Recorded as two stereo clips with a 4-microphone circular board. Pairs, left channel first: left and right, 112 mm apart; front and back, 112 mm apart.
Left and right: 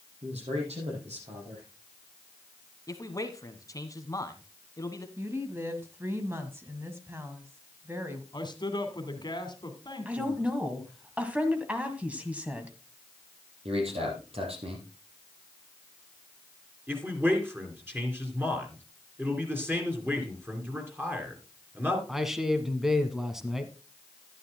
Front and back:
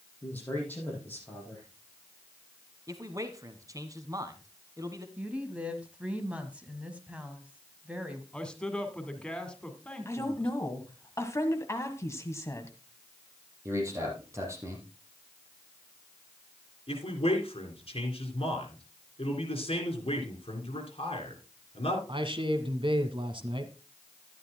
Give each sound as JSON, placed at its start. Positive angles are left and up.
{"t": 0.2, "sound": "a man speaking", "azimuth_deg": -75, "distance_m": 7.5}
{"t": 2.9, "sound": "a man speaking", "azimuth_deg": 135, "distance_m": 1.3}
{"t": 5.2, "sound": "a woman speaking", "azimuth_deg": -120, "distance_m": 1.5}
{"t": 8.3, "sound": "a man speaking", "azimuth_deg": 80, "distance_m": 2.0}
{"t": 10.1, "sound": "a woman speaking", "azimuth_deg": -25, "distance_m": 1.7}
{"t": 13.7, "sound": "a man speaking", "azimuth_deg": -115, "distance_m": 5.0}
{"t": 16.9, "sound": "a man speaking", "azimuth_deg": -20, "distance_m": 3.5}
{"t": 22.1, "sound": "a man speaking", "azimuth_deg": -175, "distance_m": 1.4}